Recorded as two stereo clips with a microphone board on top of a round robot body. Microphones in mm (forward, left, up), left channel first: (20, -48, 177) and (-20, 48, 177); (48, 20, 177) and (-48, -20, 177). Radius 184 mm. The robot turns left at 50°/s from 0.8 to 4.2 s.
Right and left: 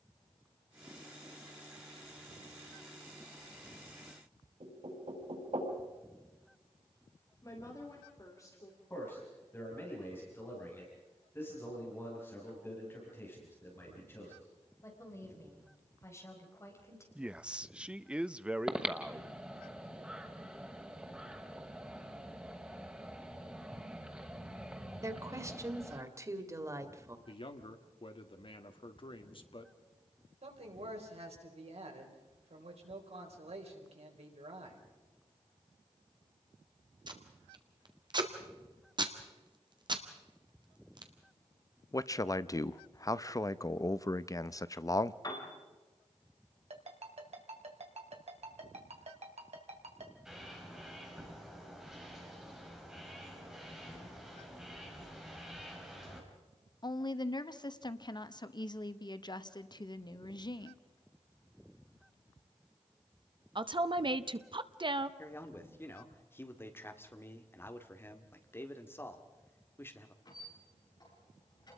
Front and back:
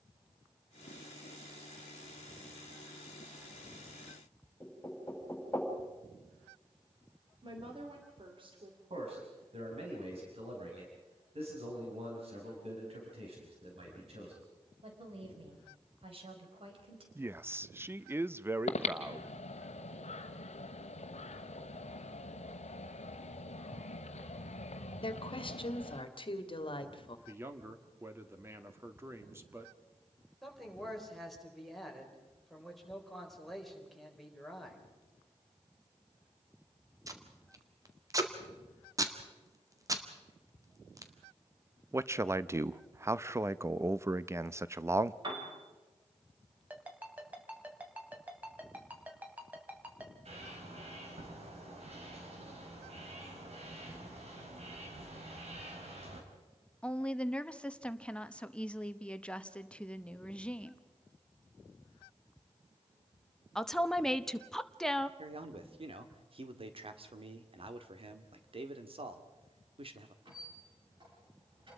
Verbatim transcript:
My mother went first with... First, there are many ways of celebrating it. This is only one of several good interpretations that might be chosen. But believe me, I shall be quite content. Yes, she is very proud. Their questions are too delightful. The younger wedded the man of her dreams, but... Something worse has to be added, from which no consolation can be derived. What shall I do? How shall I go over again such a long... Only the nervous system cannot so easily be adjusted to the new regime. I'll tell my maid to pop down. Carry on with, you know, he would lay traps for me, and I would for him, like David and Saul. We should have a...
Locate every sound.
4.6 s knocking: 95° left, 5 m
7.4 s a woman speaking: 125° right, 3 m
8.9 s a man speaking: 135° right, 6 m
14.8 s a woman speaking: 130° right, 4.5 m
17.1 s a man speaking: straight behind, 0.8 m
18.7 s breathing: 30° left, 1.2 m
25.0 s a woman speaking: 55° left, 2 m
27.3 s a man speaking: 95° right, 2 m
30.4 s a man speaking: 110° left, 4.5 m
37.1 s tape being pulled: 150° left, 2 m
41.9 s a man speaking: 105° right, 0.8 m
45.2 s a piano: 115° right, 4.5 m
46.7 s a ringtone: 125° left, 3 m
50.2 s a bird: 160° right, 4.5 m
56.8 s a woman speaking: 50° right, 1.3 m
63.5 s a woman speaking: 105° left, 1.2 m
65.2 s a man speaking: 135° right, 2 m
70.2 s a squeak: 120° right, 6.5 m